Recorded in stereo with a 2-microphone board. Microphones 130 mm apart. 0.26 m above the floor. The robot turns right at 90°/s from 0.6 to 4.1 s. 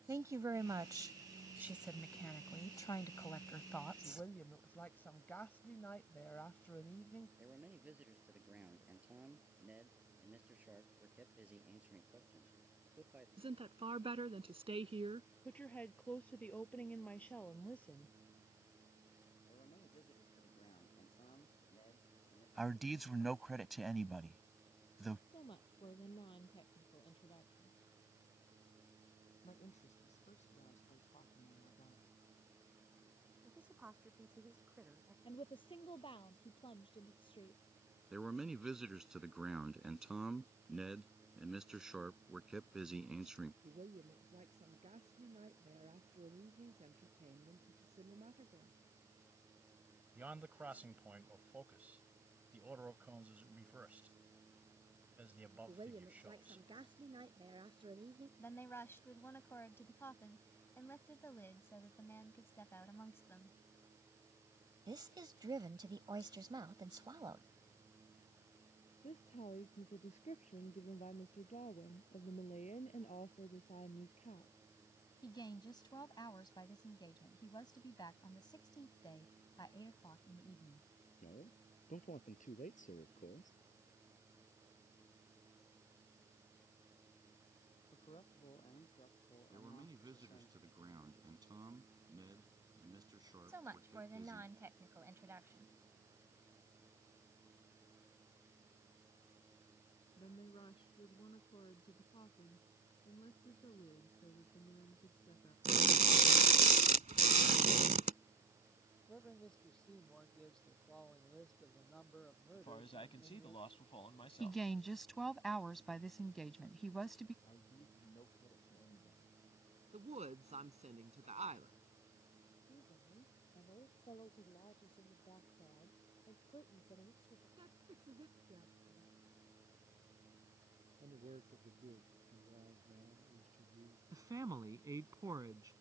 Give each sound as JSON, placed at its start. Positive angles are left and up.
{"t": 0.1, "sound": "a woman speaking", "side_deg": -25}
{"t": 4.0, "sound": "a woman speaking", "side_deg": 15}
{"t": 7.4, "sound": "a man speaking", "side_deg": -10}
{"t": 13.4, "sound": "a woman speaking", "side_deg": -45}
{"t": 15.4, "sound": "a woman speaking", "side_deg": 10}
{"t": 19.5, "sound": "a man speaking", "side_deg": 50}
{"t": 22.6, "sound": "a man speaking", "side_deg": 0}
{"t": 25.3, "sound": "a woman speaking", "side_deg": 40}
{"t": 29.4, "sound": "a woman speaking", "side_deg": 60}
{"t": 33.4, "sound": "a woman speaking", "side_deg": -10}
{"t": 35.2, "sound": "a woman speaking", "side_deg": 40}
{"t": 38.1, "sound": "a man speaking", "side_deg": -5}
{"t": 43.6, "sound": "a woman speaking", "side_deg": -60}
{"t": 50.1, "sound": "a man speaking", "side_deg": -10}
{"t": 55.7, "sound": "a woman speaking", "side_deg": -40}
{"t": 58.4, "sound": "a woman speaking", "side_deg": 20}
{"t": 64.9, "sound": "a woman speaking", "side_deg": -30}
{"t": 69.0, "sound": "a woman speaking", "side_deg": 60}
{"t": 75.2, "sound": "a woman speaking", "side_deg": 35}
{"t": 81.2, "sound": "a man speaking", "side_deg": 80}
{"t": 87.9, "sound": "a man speaking", "side_deg": 50}
{"t": 89.5, "sound": "a man speaking", "side_deg": -30}
{"t": 93.5, "sound": "a woman speaking", "side_deg": -20}
{"t": 100.2, "sound": "a woman speaking", "side_deg": 40}
{"t": 105.7, "sound": "crushing", "side_deg": -70}
{"t": 109.1, "sound": "a man speaking", "side_deg": 5}
{"t": 112.5, "sound": "a man speaking", "side_deg": 45}
{"t": 114.4, "sound": "a woman speaking", "side_deg": 0}
{"t": 117.4, "sound": "a man speaking", "side_deg": 45}
{"t": 119.9, "sound": "a woman speaking", "side_deg": -60}
{"t": 122.7, "sound": "a woman speaking", "side_deg": 45}
{"t": 127.6, "sound": "a woman speaking", "side_deg": -40}
{"t": 131.0, "sound": "a man speaking", "side_deg": -65}
{"t": 134.1, "sound": "a man speaking", "side_deg": -25}